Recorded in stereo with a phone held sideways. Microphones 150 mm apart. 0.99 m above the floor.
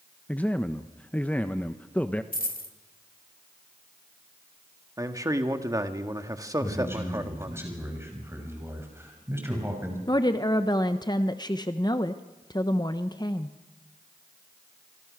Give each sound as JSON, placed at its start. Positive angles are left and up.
{"t": 0.3, "sound": "a man speaking", "side_deg": 10, "distance_m": 0.9}
{"t": 2.3, "sound": "a dropped coin", "side_deg": 65, "distance_m": 1.8}
{"t": 5.0, "sound": "a man speaking", "side_deg": -20, "distance_m": 1.7}
{"t": 6.6, "sound": "a man speaking", "side_deg": -15, "distance_m": 6.5}
{"t": 10.1, "sound": "a woman speaking", "side_deg": 25, "distance_m": 0.9}